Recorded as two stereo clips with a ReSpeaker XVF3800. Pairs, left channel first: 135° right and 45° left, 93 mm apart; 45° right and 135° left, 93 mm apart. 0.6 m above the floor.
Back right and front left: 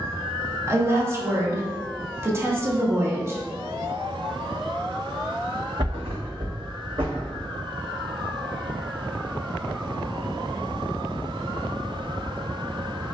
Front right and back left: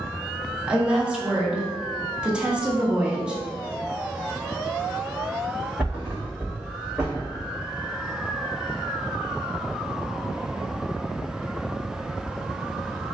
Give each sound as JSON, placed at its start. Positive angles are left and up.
{"t": 0.7, "sound": "a woman speaking", "azimuth_deg": 65, "distance_m": 0.6}
{"t": 5.8, "sound": "a thud", "azimuth_deg": 55, "distance_m": 1.4}